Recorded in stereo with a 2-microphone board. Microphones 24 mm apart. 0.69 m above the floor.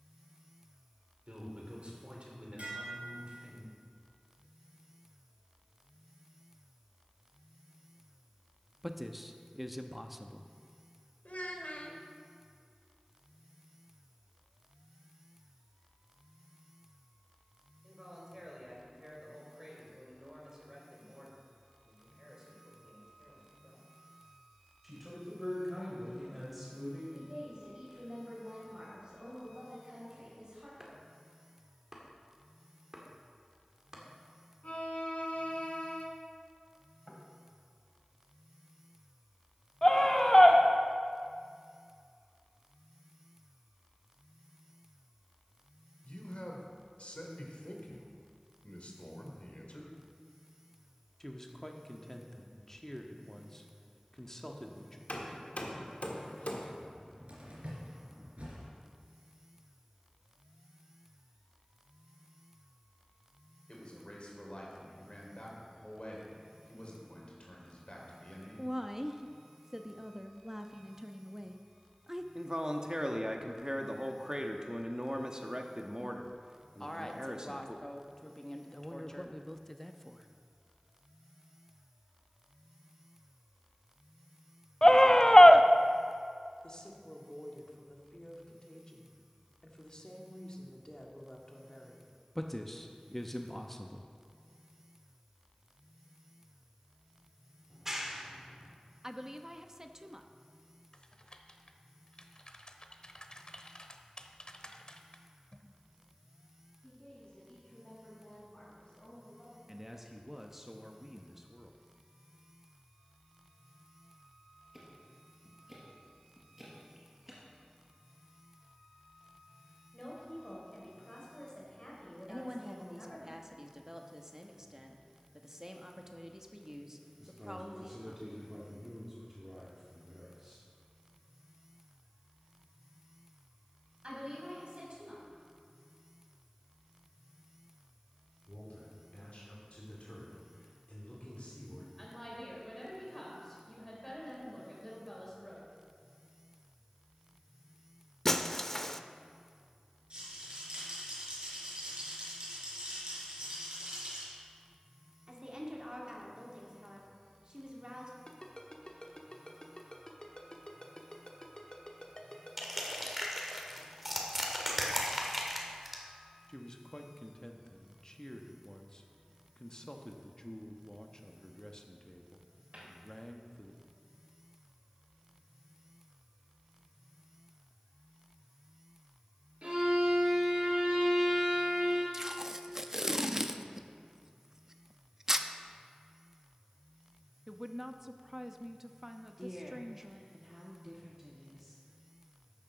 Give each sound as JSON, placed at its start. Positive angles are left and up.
{"t": 1.3, "sound": "a man speaking", "side_deg": -50, "distance_m": 3.0}
{"t": 2.6, "sound": "dishes clattering", "side_deg": -60, "distance_m": 3.0}
{"t": 8.8, "sound": "a man speaking", "side_deg": -10, "distance_m": 0.6}
{"t": 11.2, "sound": "a child speaking", "side_deg": 80, "distance_m": 1.8}
{"t": 17.8, "sound": "a man speaking", "side_deg": -30, "distance_m": 3.5}
{"t": 24.8, "sound": "a man speaking", "side_deg": 0, "distance_m": 4.0}
{"t": 27.1, "sound": "a woman speaking", "side_deg": -30, "distance_m": 4.0}
{"t": 30.8, "sound": "chopping", "side_deg": -20, "distance_m": 1.9}
{"t": 34.6, "sound": "a violin", "side_deg": 70, "distance_m": 2.0}
{"t": 37.1, "sound": "knocking", "side_deg": 15, "distance_m": 2.5}
{"t": 39.8, "sound": "a scream", "side_deg": 30, "distance_m": 1.5}
{"t": 46.0, "sound": "a man speaking", "side_deg": 55, "distance_m": 2.0}
{"t": 51.2, "sound": "a man speaking", "side_deg": 20, "distance_m": 1.1}
{"t": 55.1, "sound": "hammering", "side_deg": 70, "distance_m": 1.4}
{"t": 56.8, "sound": "a cupboard door", "side_deg": -60, "distance_m": 3.5}
{"t": 63.7, "sound": "a man speaking", "side_deg": 50, "distance_m": 3.0}
{"t": 68.6, "sound": "a woman speaking", "side_deg": -20, "distance_m": 0.5}
{"t": 72.3, "sound": "a man speaking", "side_deg": -30, "distance_m": 0.8}
{"t": 76.8, "sound": "a woman speaking", "side_deg": 20, "distance_m": 1.0}
{"t": 78.7, "sound": "a man speaking", "side_deg": 15, "distance_m": 0.5}
{"t": 84.8, "sound": "a scream", "side_deg": 25, "distance_m": 0.6}
{"t": 86.6, "sound": "a woman speaking", "side_deg": 30, "distance_m": 1.6}
{"t": 92.3, "sound": "a man speaking", "side_deg": 10, "distance_m": 0.6}
{"t": 97.7, "sound": "a clap", "side_deg": -15, "distance_m": 1.4}
{"t": 99.0, "sound": "a woman speaking", "side_deg": -20, "distance_m": 0.7}
{"t": 100.9, "sound": "typing on a keyboard", "side_deg": 40, "distance_m": 0.8}
{"t": 106.8, "sound": "a woman speaking", "side_deg": 45, "distance_m": 5.0}
{"t": 109.7, "sound": "a man speaking", "side_deg": -15, "distance_m": 0.7}
{"t": 114.7, "sound": "ticking", "side_deg": -10, "distance_m": 3.5}
{"t": 119.9, "sound": "a woman speaking", "side_deg": 35, "distance_m": 3.5}
{"t": 122.3, "sound": "a woman speaking", "side_deg": -20, "distance_m": 1.0}
{"t": 127.2, "sound": "a man speaking", "side_deg": -15, "distance_m": 1.7}
{"t": 134.0, "sound": "a woman speaking", "side_deg": -45, "distance_m": 4.5}
{"t": 138.5, "sound": "a man speaking", "side_deg": 60, "distance_m": 2.5}
{"t": 142.0, "sound": "a woman speaking", "side_deg": 10, "distance_m": 3.5}
{"t": 148.2, "sound": "breaking glass", "side_deg": 10, "distance_m": 0.5}
{"t": 150.1, "sound": "a rattle", "side_deg": -40, "distance_m": 5.0}
{"t": 155.3, "sound": "a woman speaking", "side_deg": -35, "distance_m": 2.0}
{"t": 158.3, "sound": "a ringtone", "side_deg": 35, "distance_m": 1.3}
{"t": 162.6, "sound": "crushing", "side_deg": 0, "distance_m": 1.7}
{"t": 166.5, "sound": "a man speaking", "side_deg": 30, "distance_m": 0.9}
{"t": 172.7, "sound": "a cupboard door", "side_deg": -60, "distance_m": 3.5}
{"t": 179.6, "sound": "a violin", "side_deg": -55, "distance_m": 5.0}
{"t": 182.1, "sound": "tape being pulled", "side_deg": -20, "distance_m": 0.6}
{"t": 187.5, "sound": "a woman speaking", "side_deg": -15, "distance_m": 0.5}
{"t": 189.4, "sound": "a woman speaking", "side_deg": -5, "distance_m": 1.2}